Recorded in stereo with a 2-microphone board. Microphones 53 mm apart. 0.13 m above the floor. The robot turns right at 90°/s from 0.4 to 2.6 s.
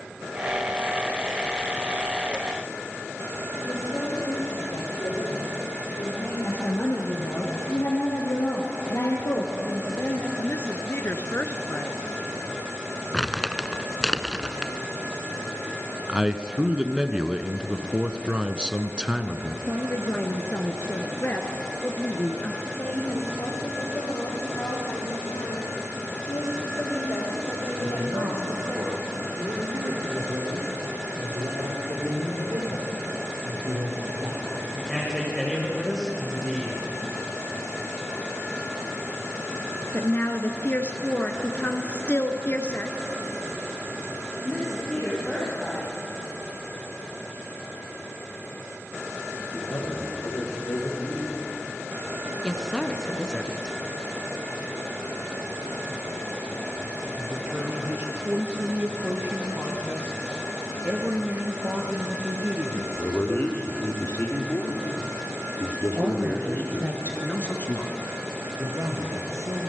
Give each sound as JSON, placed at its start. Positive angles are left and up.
{"t": 3.6, "sound": "a woman speaking", "side_deg": 80, "distance_m": 9.0}
{"t": 6.4, "sound": "a woman speaking", "side_deg": 65, "distance_m": 4.0}
{"t": 10.4, "sound": "a woman speaking", "side_deg": 45, "distance_m": 1.6}
{"t": 13.1, "sound": "crumpling", "side_deg": 5, "distance_m": 1.0}
{"t": 16.1, "sound": "a man speaking", "side_deg": -15, "distance_m": 1.3}
{"t": 19.7, "sound": "a woman speaking", "side_deg": 50, "distance_m": 1.7}
{"t": 22.6, "sound": "a woman speaking", "side_deg": 55, "distance_m": 7.0}
{"t": 27.8, "sound": "a man speaking", "side_deg": -75, "distance_m": 7.5}
{"t": 29.4, "sound": "a man speaking", "side_deg": -60, "distance_m": 6.5}
{"t": 34.7, "sound": "a man speaking", "side_deg": -5, "distance_m": 8.0}
{"t": 39.9, "sound": "a woman speaking", "side_deg": 40, "distance_m": 2.0}
{"t": 44.4, "sound": "a woman speaking", "side_deg": 20, "distance_m": 8.5}
{"t": 49.4, "sound": "a man speaking", "side_deg": 65, "distance_m": 9.0}
{"t": 52.4, "sound": "a woman speaking", "side_deg": 10, "distance_m": 1.4}
{"t": 57.2, "sound": "a man speaking", "side_deg": -40, "distance_m": 3.0}
{"t": 62.9, "sound": "a man speaking", "side_deg": 40, "distance_m": 4.0}
{"t": 65.9, "sound": "a woman speaking", "side_deg": -35, "distance_m": 2.5}
{"t": 67.2, "sound": "a man speaking", "side_deg": 35, "distance_m": 2.0}
{"t": 68.6, "sound": "a man speaking", "side_deg": -60, "distance_m": 3.0}